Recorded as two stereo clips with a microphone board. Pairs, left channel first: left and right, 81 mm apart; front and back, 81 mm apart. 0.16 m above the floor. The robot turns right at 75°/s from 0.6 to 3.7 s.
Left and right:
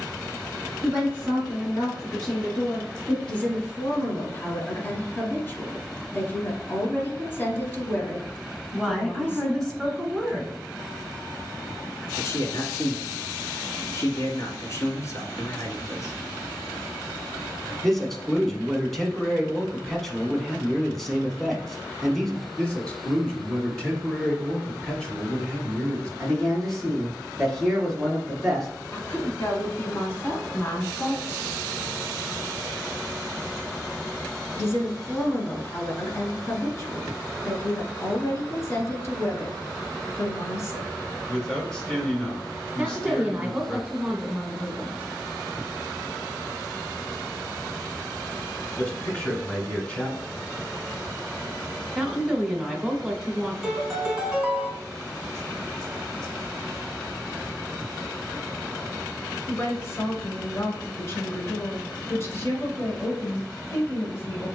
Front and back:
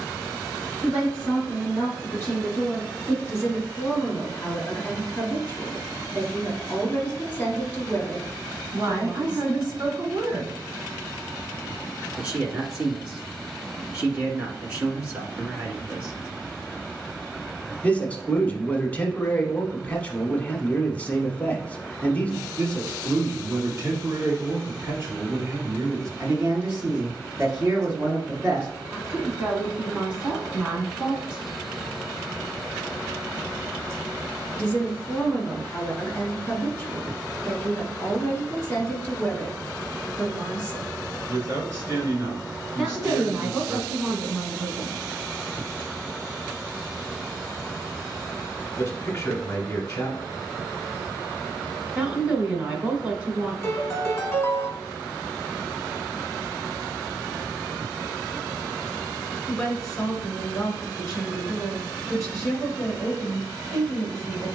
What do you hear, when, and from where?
0.8 s a woman speaking: 95° right, 1.7 m; by 3.1 s 80° left, 1.7 m
3.2 s a woman speaking: 25° left, 1.4 m; by 9.6 s 55° left, 1.4 m
8.7 s a woman speaking: 175° left, 1.7 m
12.2 s a man speaking: 115° left, 1.8 m
17.8 s a man speaking: 10° left, 1.0 m
22.6 s a man speaking: 155° left, 1.9 m
26.2 s a man speaking: 165° left, 1.3 m
28.9 s a woman speaking: 120° left, 1.4 m
34.6 s a woman speaking: 65° left, 1.4 m
41.3 s a man speaking: 155° left, 1.8 m
42.8 s a woman speaking: 90° right, 1.3 m
48.8 s a man speaking: 45° left, 1.3 m
52.0 s a woman speaking: 160° right, 1.1 m
53.6 s a piano: 20° right, 1.5 m
59.5 s a woman speaking: 80° left, 1.5 m